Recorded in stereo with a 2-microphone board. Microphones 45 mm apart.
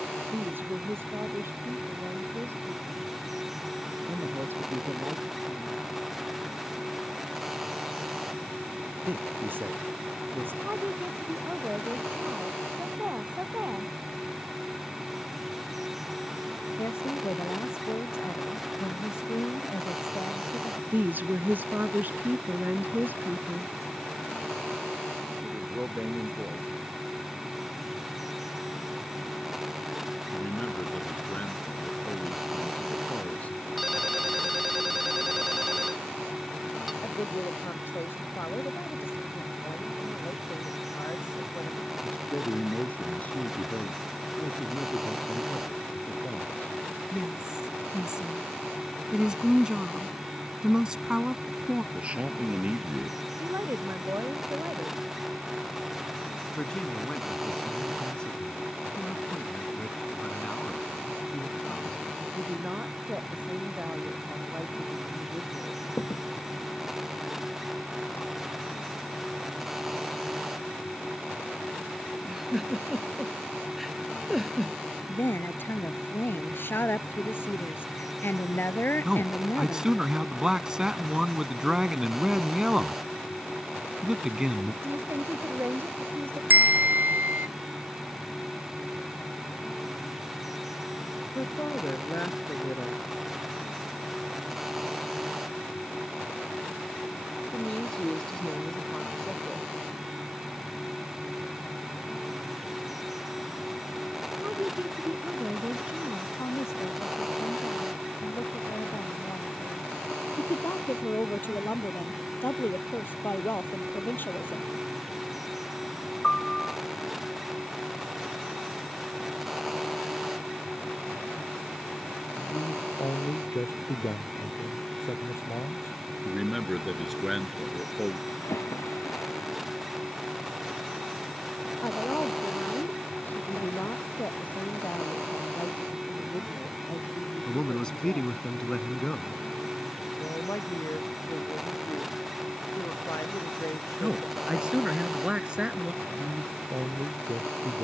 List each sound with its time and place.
0.3 s a woman speaking: 50° right (ahead or behind); by 3.1 s 70° right (ahead or behind)
4.1 s a woman speaking: 60° right (ahead or behind)
9.1 s a man speaking: 45° right (ahead or behind)
10.6 s a woman speaking: 30° right (ahead or behind)
16.8 s a woman speaking: 60° left (ahead or behind)
20.9 s a woman speaking: 45° right (ahead or behind)
25.4 s a man speaking: 40° right (ahead or behind)
30.3 s a man speaking: 30° left (ahead or behind)
33.8 s a ringtone: 5° right (ahead or behind)
37.0 s a woman speaking: 50° left (ahead or behind)
42.0 s a man speaking: 35° left (ahead or behind)
47.1 s a woman speaking: 15° right (ahead or behind)
51.9 s a man speaking: 25° right (ahead or behind)
53.4 s a woman speaking: 60° right (ahead or behind)
56.5 s a man speaking: 20° left (ahead or behind)
62.3 s a woman speaking: 30° right (ahead or behind)
65.8 s a crack: 50° left (ahead or behind)
72.2 s a giggle: 5° right (ahead or behind)
75.1 s a woman speaking: 50° left (ahead or behind)
79.0 s a man speaking: 15° right (ahead or behind)
84.8 s a woman speaking: 55° right (ahead or behind)
86.5 s a bell: 45° right (ahead or behind)
91.3 s a woman speaking: 40° left (ahead or behind)
97.5 s a woman speaking: 10° left (ahead or behind)
104.4 s a woman speaking: 35° right (ahead or behind)
106.4 s a woman speaking: 70° left (ahead or behind)
110.4 s a woman speaking: 45° left (ahead or behind)
116.2 s a piano: 15° left (ahead or behind)
122.3 s a man speaking: 65° left (ahead or behind)
126.2 s a man speaking: 5° right (ahead or behind)
128.3 s a splash: 75° left (ahead or behind)
131.8 s a woman speaking: 40° left (ahead or behind)
133.5 s a woman speaking: 40° left (ahead or behind)
137.5 s a man speaking: 15° left (ahead or behind)
140.1 s a woman speaking: 65° left (ahead or behind)
144.0 s a man speaking: 20° right (ahead or behind)
146.0 s a man speaking: 75° right (ahead or behind)